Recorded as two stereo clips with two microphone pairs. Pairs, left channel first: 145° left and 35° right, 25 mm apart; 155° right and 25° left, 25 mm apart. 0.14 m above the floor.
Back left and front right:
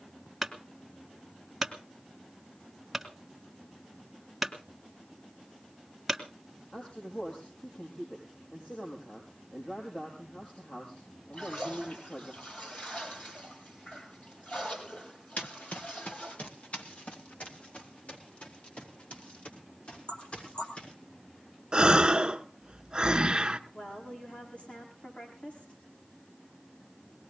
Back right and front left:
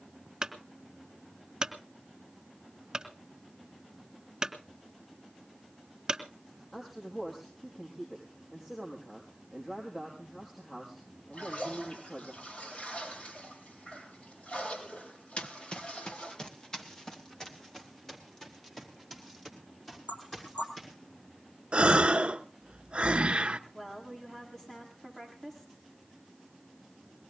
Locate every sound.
0.4 s a clunk: 55° left, 1.7 m
6.7 s a man speaking: 135° left, 5 m
11.3 s a splash: 170° left, 4.5 m
15.4 s running footsteps: 165° left, 1.4 m; by 20.9 s 125° left, 7 m
20.1 s knocking: 165° right, 3 m
21.7 s a gasp: 10° left, 0.8 m
23.7 s a woman speaking: 130° left, 8 m